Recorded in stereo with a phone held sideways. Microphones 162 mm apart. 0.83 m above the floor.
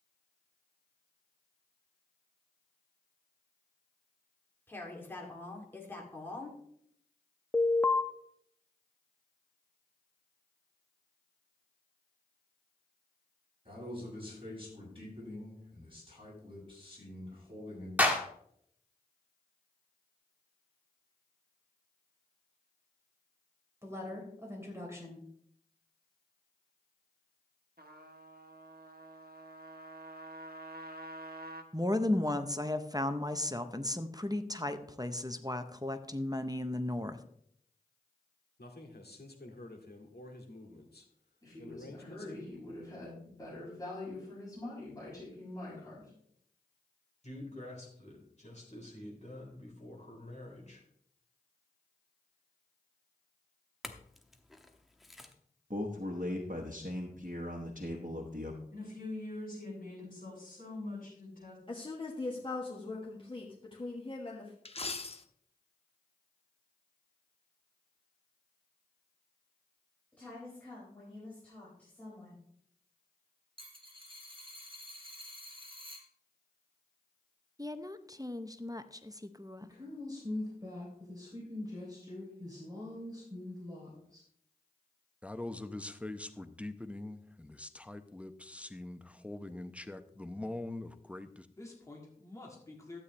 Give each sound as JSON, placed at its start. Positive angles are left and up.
{"t": 4.7, "sound": "a woman speaking", "side_deg": 15, "distance_m": 2.5}
{"t": 7.5, "sound": "an alarm", "side_deg": 10, "distance_m": 0.5}
{"t": 13.7, "sound": "a man speaking", "side_deg": -35, "distance_m": 7.0}
{"t": 18.0, "sound": "a clap", "side_deg": -10, "distance_m": 1.5}
{"t": 23.8, "sound": "a woman speaking", "side_deg": -15, "distance_m": 3.5}
{"t": 27.8, "sound": "a trumpet", "side_deg": -75, "distance_m": 1.0}
{"t": 31.7, "sound": "a woman speaking", "side_deg": -25, "distance_m": 0.6}
{"t": 38.6, "sound": "a man speaking", "side_deg": 80, "distance_m": 1.8}
{"t": 41.4, "sound": "a woman speaking", "side_deg": 20, "distance_m": 7.0}
{"t": 47.2, "sound": "a man speaking", "side_deg": 45, "distance_m": 3.5}
{"t": 53.8, "sound": "a clink", "side_deg": 0, "distance_m": 0.9}
{"t": 55.7, "sound": "a man speaking", "side_deg": -55, "distance_m": 1.2}
{"t": 58.7, "sound": "a woman speaking", "side_deg": 65, "distance_m": 6.0}
{"t": 61.7, "sound": "a woman speaking", "side_deg": 30, "distance_m": 1.4}
{"t": 64.7, "sound": "a dropped coin", "side_deg": 40, "distance_m": 0.6}
{"t": 70.1, "sound": "a woman speaking", "side_deg": 10, "distance_m": 4.5}
{"t": 73.6, "sound": "a dropped coin", "side_deg": -30, "distance_m": 1.6}
{"t": 77.6, "sound": "a woman speaking", "side_deg": -20, "distance_m": 0.6}
{"t": 79.6, "sound": "a woman speaking", "side_deg": -25, "distance_m": 3.0}
{"t": 85.2, "sound": "a man speaking", "side_deg": -10, "distance_m": 0.6}
{"t": 91.6, "sound": "a man speaking", "side_deg": 20, "distance_m": 1.7}